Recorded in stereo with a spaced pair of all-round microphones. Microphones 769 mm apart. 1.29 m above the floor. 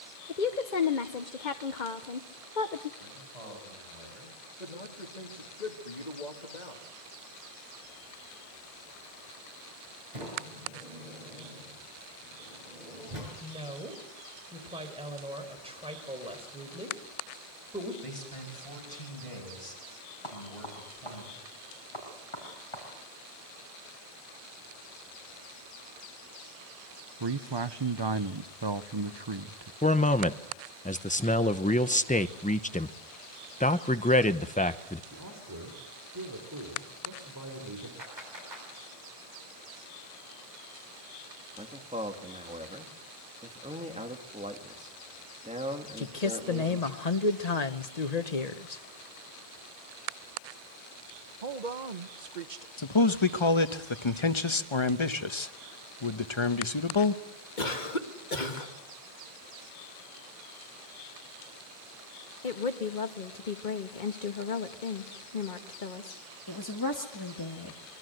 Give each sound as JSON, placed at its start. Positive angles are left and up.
{"t": 0.3, "sound": "a woman speaking", "side_deg": 70, "distance_m": 1.2}
{"t": 3.0, "sound": "a man speaking", "side_deg": -50, "distance_m": 7.0}
{"t": 4.6, "sound": "a man speaking", "side_deg": 65, "distance_m": 2.5}
{"t": 10.1, "sound": "a sliding door", "side_deg": -65, "distance_m": 7.0}
{"t": 13.4, "sound": "a woman speaking", "side_deg": -5, "distance_m": 4.5}
{"t": 18.0, "sound": "a man speaking", "side_deg": 45, "distance_m": 8.5}
{"t": 20.2, "sound": "knocking", "side_deg": 40, "distance_m": 6.0}
{"t": 27.2, "sound": "a man speaking", "side_deg": -35, "distance_m": 0.9}
{"t": 29.8, "sound": "a man speaking", "side_deg": 10, "distance_m": 0.9}
{"t": 35.1, "sound": "a man speaking", "side_deg": -25, "distance_m": 4.0}
{"t": 38.0, "sound": "a clap", "side_deg": -70, "distance_m": 9.0}
{"t": 41.6, "sound": "a man speaking", "side_deg": -10, "distance_m": 2.5}
{"t": 46.0, "sound": "a man speaking", "side_deg": 55, "distance_m": 1.3}
{"t": 51.4, "sound": "a woman speaking", "side_deg": -75, "distance_m": 1.1}
{"t": 52.8, "sound": "a man speaking", "side_deg": 40, "distance_m": 1.1}
{"t": 57.6, "sound": "a cough", "side_deg": 80, "distance_m": 2.5}
{"t": 62.4, "sound": "a woman speaking", "side_deg": 80, "distance_m": 1.5}
{"t": 66.5, "sound": "a woman speaking", "side_deg": 30, "distance_m": 1.5}